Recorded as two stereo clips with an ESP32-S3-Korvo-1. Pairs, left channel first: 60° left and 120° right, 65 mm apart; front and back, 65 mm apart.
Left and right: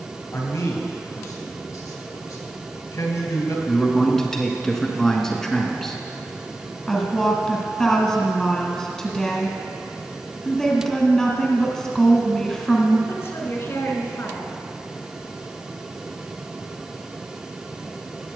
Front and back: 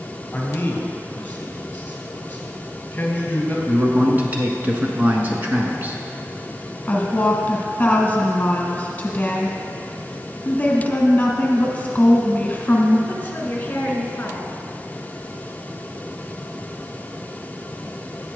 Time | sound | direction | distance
0.3 | a man speaking | 60° left | 2.5 m
3.7 | a man speaking | 140° left | 1.4 m
6.9 | a woman speaking | 10° right | 1.4 m
13.1 | a woman speaking | 50° left | 1.7 m